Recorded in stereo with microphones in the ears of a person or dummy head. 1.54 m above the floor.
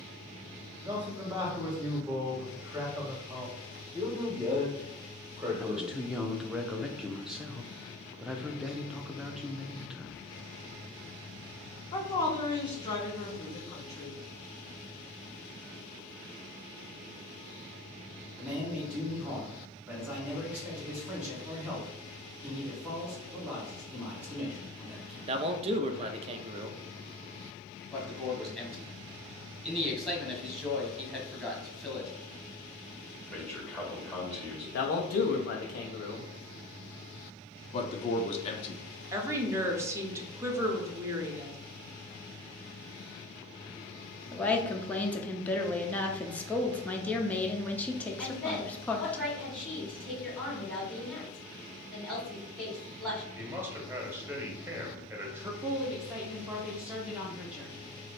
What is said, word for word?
Don't sit back with you, Bull. Crack on the top. You'll do good. I was too young to recollect you myself, but I've heard Daddy talk about you many a time. Her father is driving her through the country. A man may do me harm, but as I never expected his friendship or help, he neither falls or rises in my estimation. That won't do, replied the kangaroo. But the gourd was empty. In the excitement of his joy, he had forgotten to fill it. Nature come and come to you. That won't do, replied the kangaroo. But the gourd was empty. Every nerve seemed to quiver with weariness. The wife complains of him bitterly enough and scolds my dear maiden when she takes and her then, father's part. What right had she to take your arm without being asked? Then Elsie's face flushed. He must have had a steady hand and a trip. Full of excitement, Bartley started on her journey.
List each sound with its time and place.
0.8 s a man speaking: 20° right (ahead or behind), 1.5 m
3.9 s a man speaking: 10° right (ahead or behind), 1.1 m
5.6 s a man speaking: 5° right (ahead or behind), 0.6 m
11.9 s a woman speaking: 25° left (ahead or behind), 1.1 m
18.4 s a man speaking: 10° right (ahead or behind), 1.7 m
25.3 s a man speaking: 30° right (ahead or behind), 0.6 m
27.9 s a man speaking: 5° left (ahead or behind), 1.2 m
33.3 s a man speaking: 5° left (ahead or behind), 1.8 m
34.7 s a man speaking: 60° left (ahead or behind), 0.9 m
37.7 s a man speaking: 35° left (ahead or behind), 0.7 m
39.1 s a woman speaking: 15° right (ahead or behind), 0.9 m
44.3 s a woman speaking: 10° left (ahead or behind), 0.7 m
48.2 s a woman speaking: 5° left (ahead or behind), 2 m
53.4 s a man speaking: 10° right (ahead or behind), 1.1 m
55.6 s a woman speaking: 10° right (ahead or behind), 0.9 m